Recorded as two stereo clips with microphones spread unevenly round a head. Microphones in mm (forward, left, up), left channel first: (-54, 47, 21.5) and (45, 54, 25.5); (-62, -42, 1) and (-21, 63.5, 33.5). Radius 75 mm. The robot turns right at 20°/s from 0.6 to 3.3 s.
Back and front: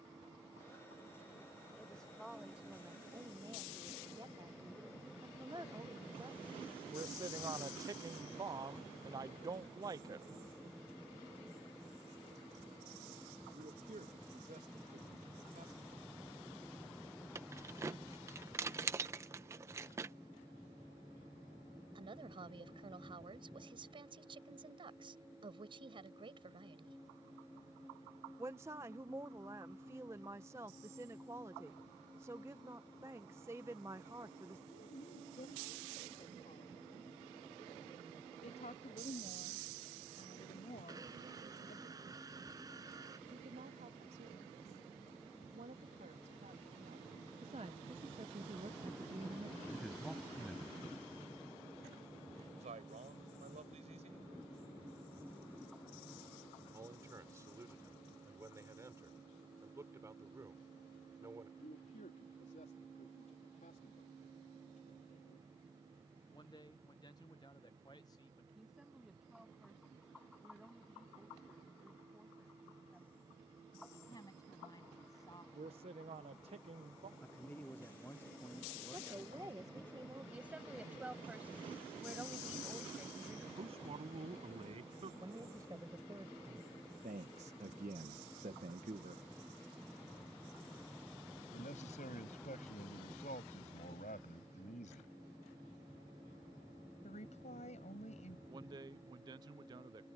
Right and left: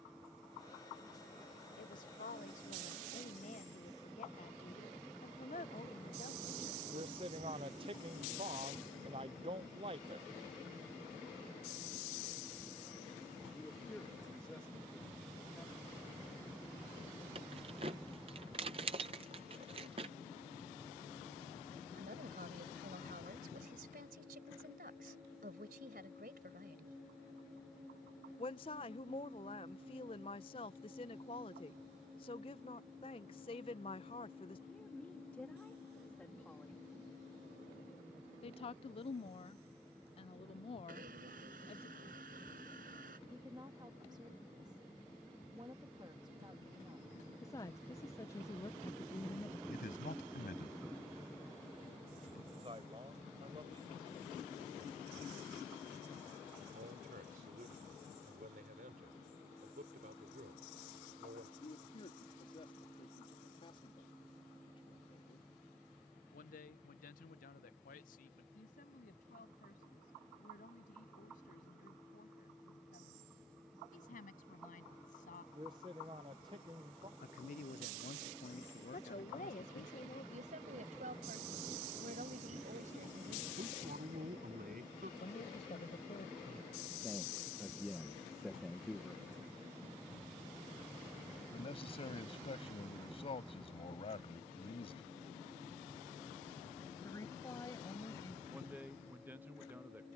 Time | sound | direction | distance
1.8 | a woman speaking | 95° right | ?
6.9 | a man speaking | 50° left | ?
13.5 | a man speaking | 25° right | ?
17.4 | keys jangling | 60° left | ?
21.9 | a woman speaking | 40° left | ?
28.4 | a woman speaking | 55° right | ?
34.7 | a woman speaking | 165° left | ?
38.4 | a woman speaking | 155° right | ?
40.9 | a blender | 55° left | ?
43.3 | a woman speaking | 5° left | ?
47.4 | a woman speaking | 35° right | ?
49.7 | a man speaking | 85° right | ?
52.5 | a man speaking | 10° left | ?
56.7 | a man speaking | 65° left | ?
61.6 | a man speaking | 160° right | ?
66.3 | a man speaking | 110° right | ?
68.5 | a woman speaking | 85° right | ?
73.9 | a woman speaking | 105° right | ?
75.5 | a man speaking | 15° left | ?
77.2 | a man speaking | 100° right | ?
78.9 | a woman speaking | 60° right | ?
80.3 | a woman speaking | 80° left | ?
83.6 | a man speaking | 30° left | ?
85.2 | a man speaking | 65° right | ?
87.0 | a man speaking | 15° right | ?
91.5 | a man speaking | 150° right | ?
97.0 | a woman speaking | straight behind | ?
98.5 | a man speaking | 20° left | ?